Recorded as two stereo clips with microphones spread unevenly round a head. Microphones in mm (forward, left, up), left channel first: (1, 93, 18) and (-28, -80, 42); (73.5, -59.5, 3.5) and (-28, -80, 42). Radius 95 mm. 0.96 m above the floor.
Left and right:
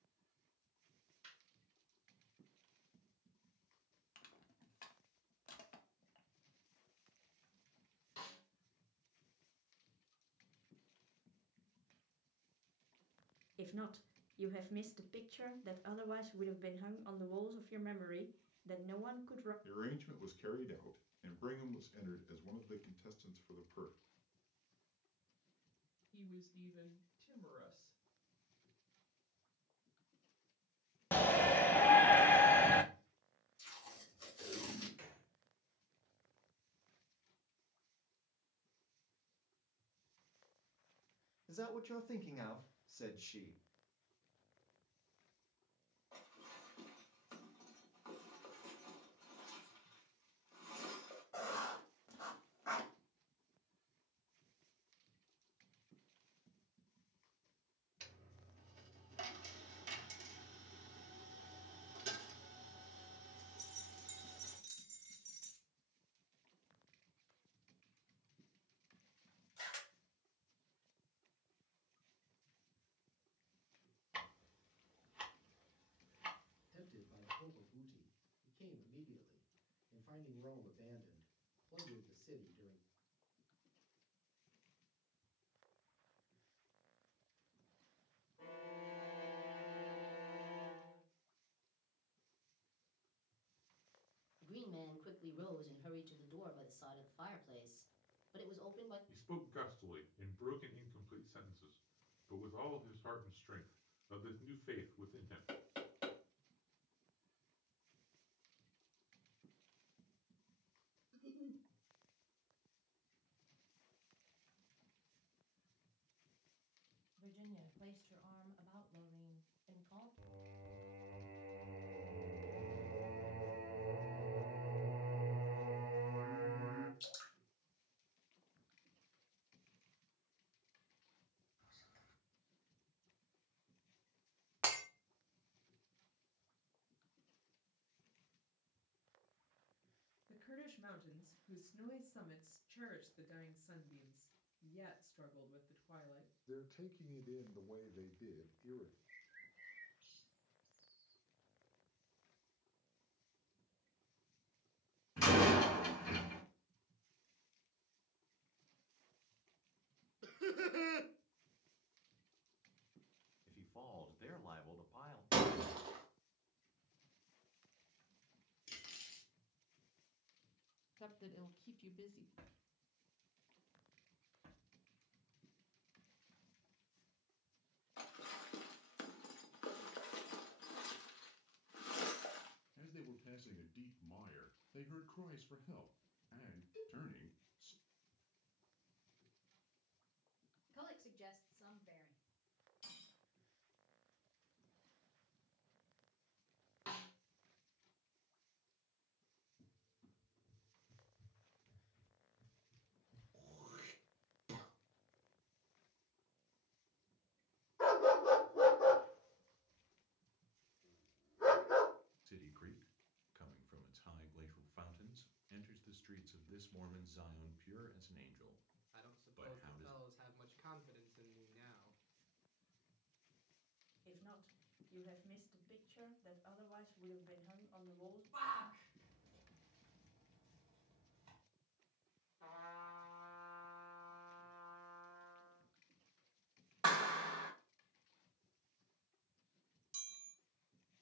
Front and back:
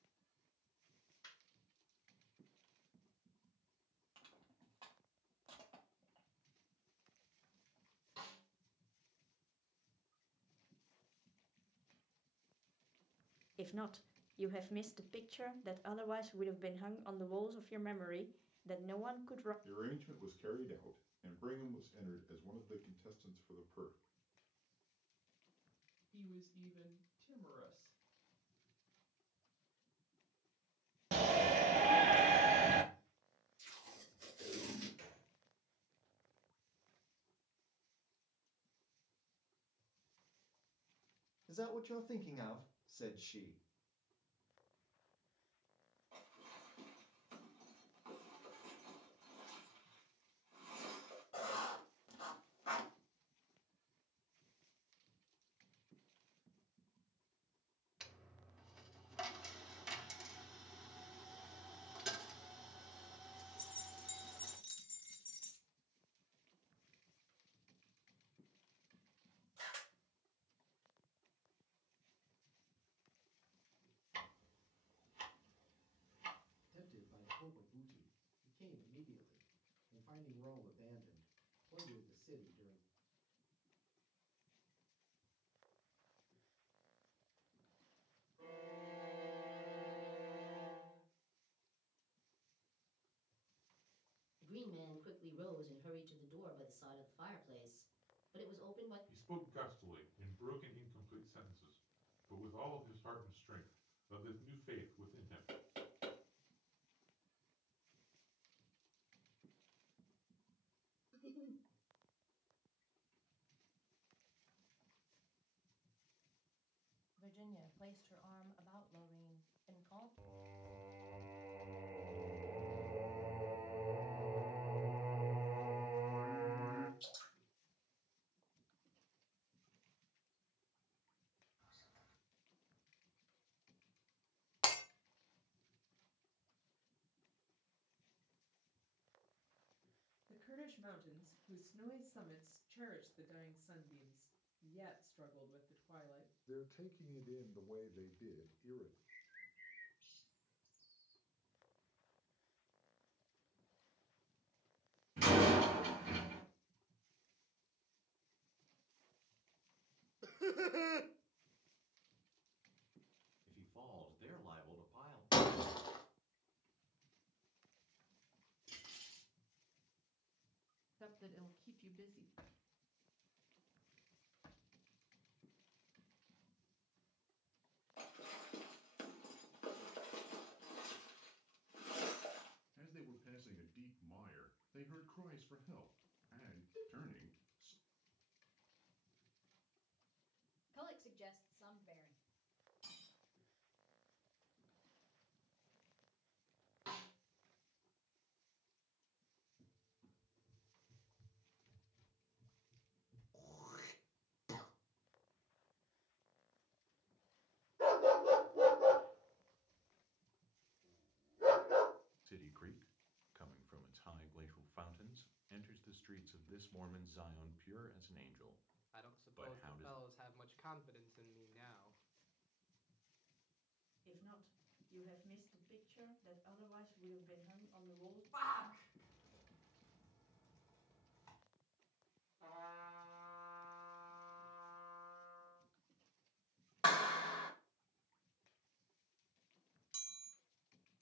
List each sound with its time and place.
1.2 s laughter: 40° right, 1.5 m
4.2 s crushing: 125° left, 0.6 m
8.2 s a snare drum: 130° left, 1.9 m
13.6 s a woman speaking: 75° right, 0.7 m
19.6 s a man speaking: 100° left, 0.6 m
26.1 s a woman speaking: 140° left, 2.5 m
31.1 s a shout: 155° left, 0.6 m
33.6 s tape being pulled: 135° left, 2.5 m
35.0 s a gunshot: straight behind, 0.7 m
41.5 s a man speaking: 20° left, 0.8 m
46.1 s dishes clattering: 155° left, 1.9 m
51.3 s writing: 5° left, 0.8 m
58.0 s a dropped coin: 110° right, 0.5 m
63.6 s keys jangling: 30° right, 1.1 m
69.6 s a camera shutter: 130° left, 2 m
74.1 s ticking: 170° left, 0.8 m
76.7 s a man speaking: 130° left, 3 m
81.8 s a splash: 130° left, 3 m
88.4 s a violin: 140° left, 2.5 m
94.4 s a woman speaking: 140° left, 1.6 m
99.1 s a man speaking: 140° left, 1.8 m
105.5 s knocking: 140° left, 2.5 m
111.1 s a giggle: 85° right, 0.7 m
117.2 s a woman speaking: 45° right, 1.5 m
120.2 s singing: 110° right, 0.6 m
127.0 s dripping: 85° left, 1.3 m
131.6 s whispering: 70° left, 1.2 m
134.6 s breaking glass: 35° right, 0.6 m
140.3 s a woman speaking: 105° left, 1.0 m
146.5 s a man speaking: 25° left, 0.5 m
149.1 s a bird: 15° right, 0.7 m
155.2 s a door slam: 155° left, 2.5 m
160.2 s laughter: 100° right, 0.6 m
163.5 s a man speaking: 145° left, 0.8 m
165.3 s breaking glass: 45° right, 0.6 m
168.7 s cutlery clinking: 125° left, 0.9 m
171.0 s a woman speaking: 90° left, 0.6 m
172.4 s a drawer: 45° right, 0.6 m
178.0 s dishes clattering: 45° left, 0.6 m
182.8 s a man speaking: 90° left, 0.6 m
186.7 s a cowbell: 120° left, 2.5 m
190.7 s a woman speaking: 30° left, 1.0 m
192.8 s cutlery clinking: 115° left, 2 m
196.9 s a snare drum: 165° left, 0.6 m
199.6 s a cupboard door: 135° left, 3 m
203.3 s throat clearing: 40° right, 0.6 m
207.8 s a dog barking: 150° left, 3 m
212.3 s a man speaking: 80° right, 0.7 m
218.9 s a man speaking: 65° right, 0.7 m
224.1 s a woman speaking: 150° left, 2.5 m
228.3 s a shout: 40° right, 1.4 m
232.4 s a trumpet: 140° left, 2.5 m
236.8 s a clap: 30° right, 1.5 m
239.9 s a chime: 45° right, 1.4 m